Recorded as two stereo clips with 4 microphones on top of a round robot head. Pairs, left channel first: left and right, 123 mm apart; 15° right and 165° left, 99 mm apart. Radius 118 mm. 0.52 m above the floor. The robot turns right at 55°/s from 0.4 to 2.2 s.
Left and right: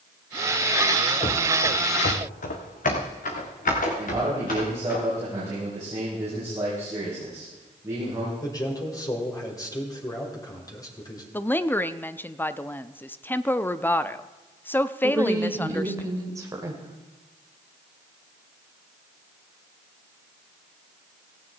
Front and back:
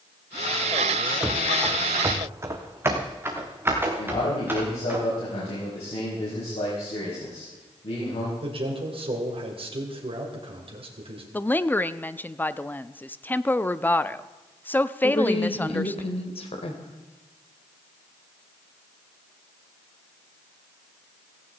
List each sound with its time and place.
1.2 s running footsteps: 90° left, 0.6 m; by 5.0 s 100° left, 5 m
4.0 s a man speaking: 25° right, 4.5 m
8.4 s a man speaking: 150° left, 2.5 m
11.3 s a woman speaking: 35° left, 0.7 m
15.0 s a woman speaking: 25° right, 2 m